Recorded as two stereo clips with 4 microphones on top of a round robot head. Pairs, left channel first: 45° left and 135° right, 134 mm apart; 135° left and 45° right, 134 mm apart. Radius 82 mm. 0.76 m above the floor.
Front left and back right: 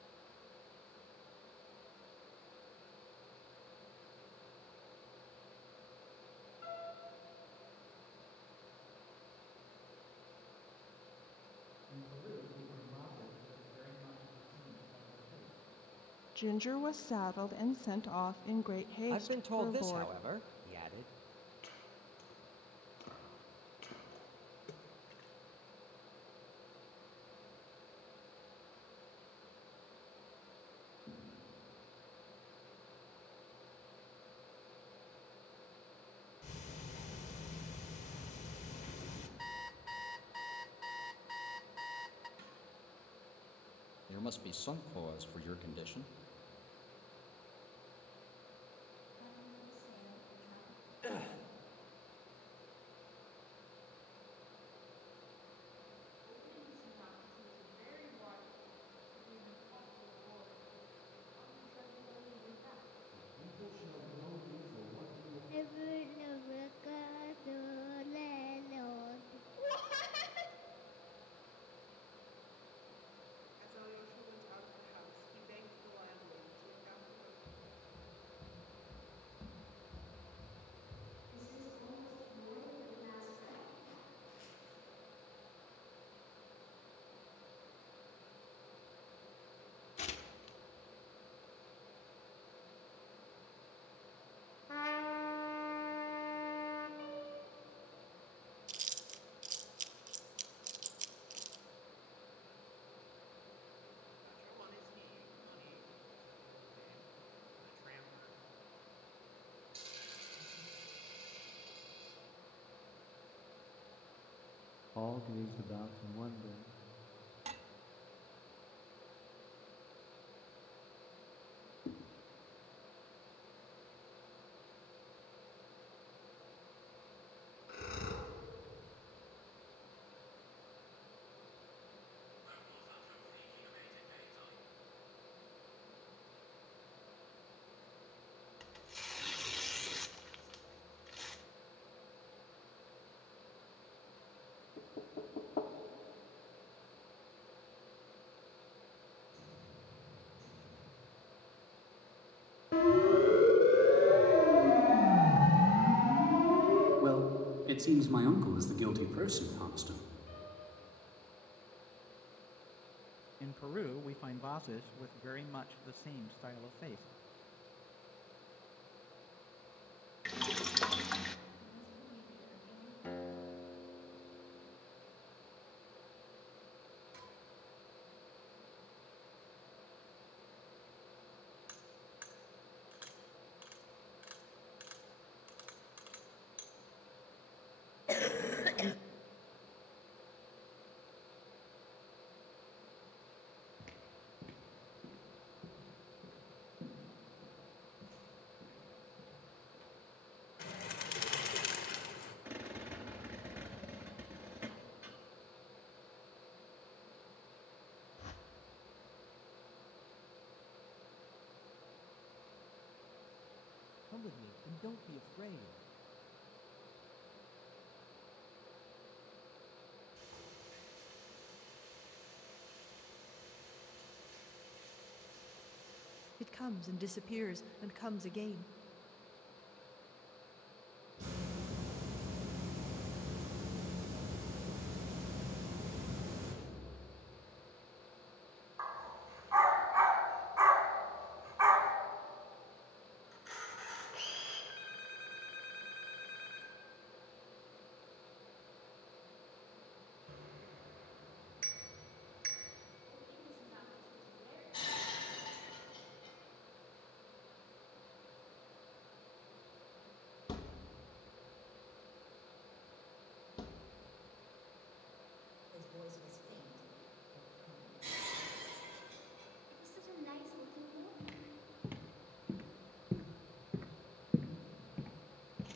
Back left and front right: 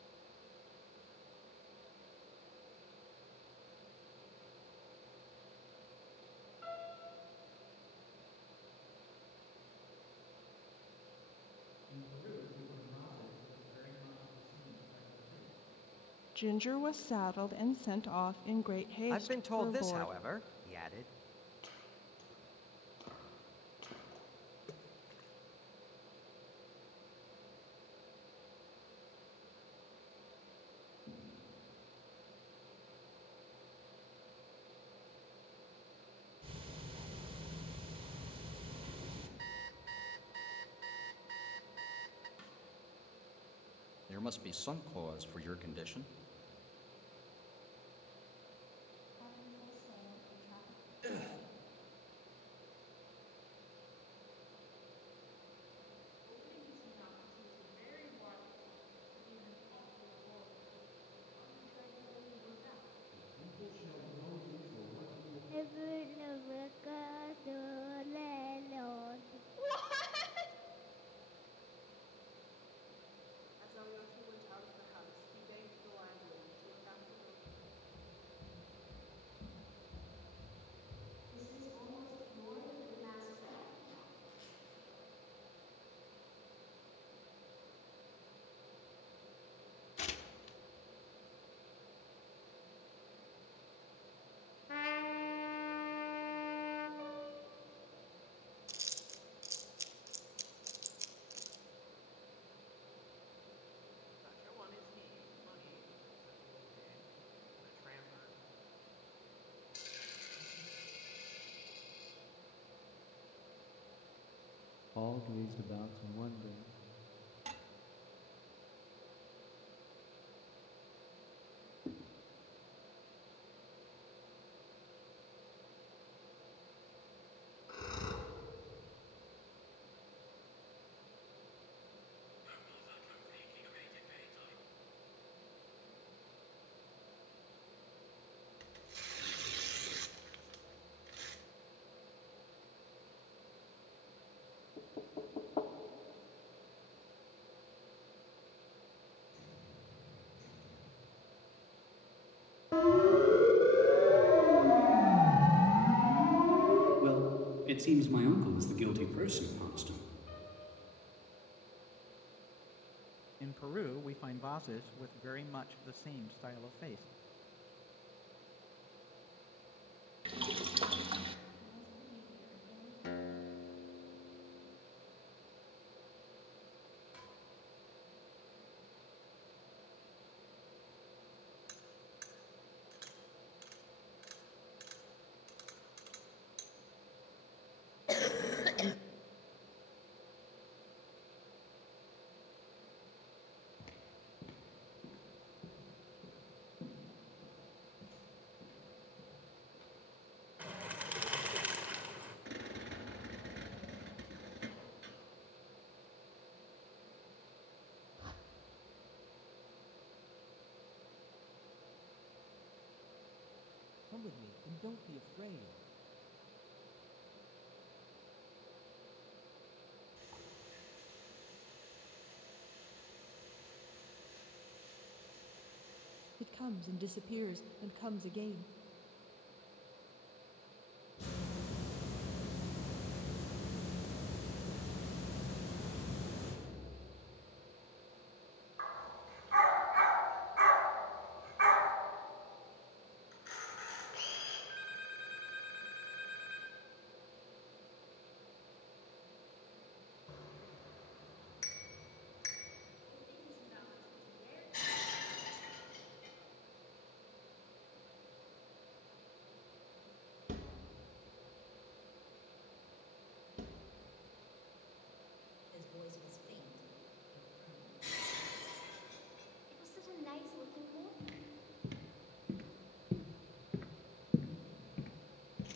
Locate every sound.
6.6 s a piano: 50° left, 8.5 m
11.9 s a man speaking: 145° left, 2.5 m
16.4 s a woman speaking: 95° left, 0.5 m
19.1 s a man speaking: 135° right, 0.6 m
21.6 s chopping: 70° left, 4.5 m
24.7 s a splash: 60° left, 1.0 m
31.1 s a thud: 130° left, 8 m
36.4 s ticking: 5° left, 1.6 m
39.4 s an alarm clock: 45° right, 0.6 m
42.4 s a snare drum: 130° right, 4.5 m
44.1 s a man speaking: 35° left, 1.0 m
49.2 s a woman speaking: 75° left, 5 m
51.0 s a gasp: 35° right, 1.4 m
56.2 s a woman speaking: 155° left, 5.5 m
63.1 s a man speaking: 175° right, 9 m
65.5 s singing: 30° left, 0.6 m
69.6 s laughter: 45° left, 1.0 m
73.6 s a woman speaking: 110° right, 2.5 m
77.5 s footsteps: 115° left, 6 m; by 81.1 s 155° left, 6.5 m
81.3 s a woman speaking: 40° left, 6 m
83.4 s a zipper: 75° left, 6.5 m
90.0 s tearing paper: 90° left, 1.2 m
94.7 s a trumpet: 115° left, 1.6 m
97.0 s a piano: 30° left, 4 m
98.7 s chewing: 115° right, 1.1 m
104.2 s a man speaking: 120° right, 2.5 m
109.7 s a dropped coin: 170° left, 3.5 m
115.0 s a man speaking: 120° left, 0.9 m
117.5 s dishes clattering: 90° right, 0.7 m
121.8 s a thud: 40° left, 0.5 m
127.7 s breathing: 70° left, 2.5 m
132.4 s whispering: 155° left, 3.5 m
138.6 s tearing paper: 45° right, 0.7 m
144.8 s knocking: 85° left, 1.2 m
149.3 s an explosion: 175° left, 3 m
152.7 s a siren: 65° left, 3.5 m; by 156.9 s 60° left, 7.5 m
157.0 s a man speaking: 75° right, 2.5 m
160.3 s a piano: 90° left, 5 m
163.4 s a man speaking: 90° left, 0.6 m
170.2 s boiling: 40° right, 1.1 m
171.6 s a woman speaking: 70° left, 5 m
173.0 s a guitar: 125° left, 0.6 m
177.1 s dishes clattering: 130° right, 2.5 m
181.7 s cutlery clinking: 55° right, 2 m
188.1 s a cough: 100° left, 0.6 m
193.8 s footsteps: 170° right, 1.5 m
200.6 s a bird: 35° left, 1.9 m
202.4 s a rattle: 60° right, 2 m
208.2 s a whoosh: 10° left, 1.0 m
214.1 s a man speaking: 5° right, 0.7 m
220.2 s frying: 120° right, 7 m
226.4 s a woman speaking: 40° right, 0.7 m
231.2 s a hiss: 175° right, 8 m
238.8 s a dog barking: 65° right, 2.5 m
243.3 s a camera shutter: 135° left, 8 m
244.7 s a phone ringing: 40° left, 5 m
250.3 s a bicycle bell: 155° right, 2 m
253.1 s a woman speaking: 160° left, 5.5 m
254.7 s breaking glass: 105° left, 4.5 m
260.5 s a thud: 10° right, 1.9 m
265.7 s a woman speaking: 160° left, 3.5 m
268.0 s breaking glass: straight behind, 8.5 m
269.7 s a woman speaking: 135° right, 2.5 m
271.2 s footsteps: 55° right, 1.6 m; by 275.8 s 140° left, 1.3 m